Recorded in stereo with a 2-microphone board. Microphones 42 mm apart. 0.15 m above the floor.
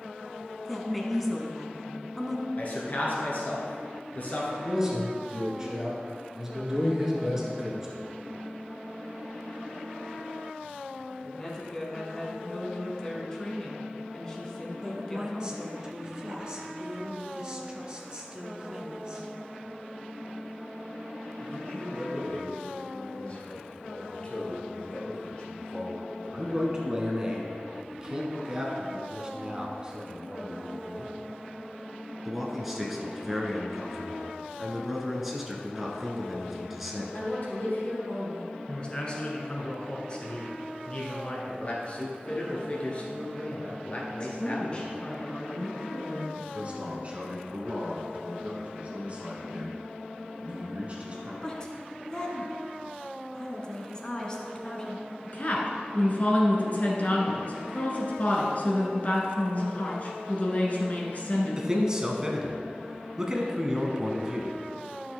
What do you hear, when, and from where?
0.6 s a woman speaking: centre (ahead or behind), 1.1 m
2.6 s a man speaking: 45° left (ahead or behind), 2.5 m
4.7 s a man speaking: 10° right (ahead or behind), 2.5 m
11.2 s a woman speaking: 15° left (ahead or behind), 1.4 m
14.8 s a woman speaking: 25° right (ahead or behind), 1.4 m
21.4 s a man speaking: 30° left (ahead or behind), 3 m
26.3 s a man speaking: 20° right (ahead or behind), 1.5 m
32.2 s a man speaking: 5° right (ahead or behind), 1.6 m
37.1 s a woman speaking: 55° left (ahead or behind), 2.5 m
38.7 s a man speaking: 30° left (ahead or behind), 1.9 m
41.5 s a man speaking: 35° left (ahead or behind), 2 m
44.2 s a woman speaking: 25° left (ahead or behind), 1.4 m
46.4 s a man speaking: 35° right (ahead or behind), 1.9 m
51.4 s a woman speaking: 20° left (ahead or behind), 1.3 m
55.2 s a woman speaking: 40° left (ahead or behind), 1.7 m
61.5 s a man speaking: 20° right (ahead or behind), 1.1 m